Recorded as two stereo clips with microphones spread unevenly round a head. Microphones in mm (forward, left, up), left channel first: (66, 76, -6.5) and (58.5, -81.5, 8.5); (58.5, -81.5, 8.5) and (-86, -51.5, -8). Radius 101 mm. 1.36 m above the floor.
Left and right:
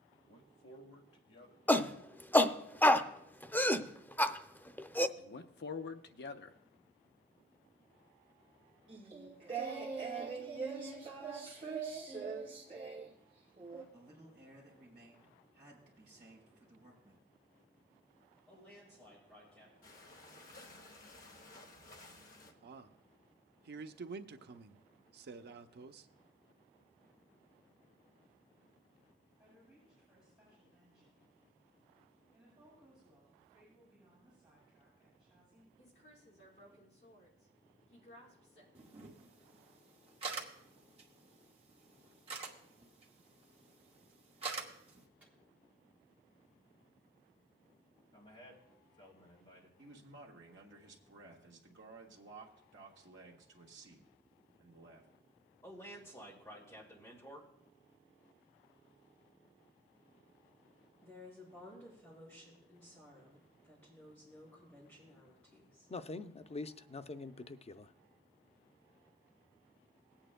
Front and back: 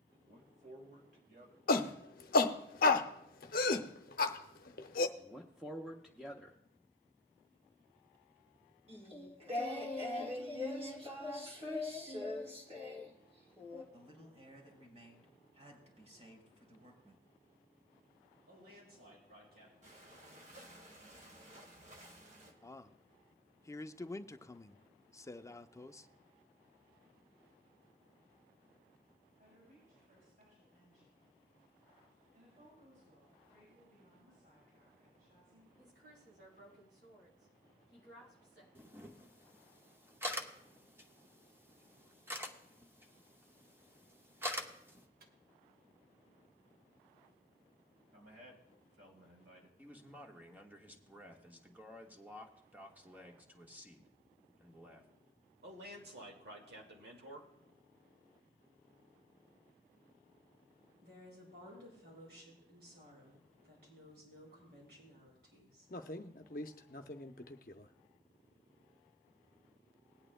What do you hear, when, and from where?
0.1 s a man speaking: 115° left, 1.5 m
1.7 s a shout: 15° left, 0.7 m
5.2 s a man speaking: 80° left, 0.7 m
8.9 s singing: 145° right, 2 m
13.9 s a man speaking: 150° right, 4 m
18.5 s a man speaking: 175° left, 6 m
19.8 s breathing: 125° left, 1.0 m
22.6 s a man speaking: 85° right, 0.6 m
29.4 s a woman speaking: 165° right, 7 m
35.8 s a woman speaking: 130° left, 3.5 m
38.8 s a camera shutter: 115° right, 1.1 m
45.2 s a microwave: 175° right, 1.2 m
48.1 s a man speaking: 145° left, 3 m
49.8 s a man speaking: 110° right, 1.6 m
55.6 s a man speaking: 165° left, 1.9 m
61.0 s a woman speaking: 170° left, 5.5 m
65.9 s a man speaking: 40° left, 0.6 m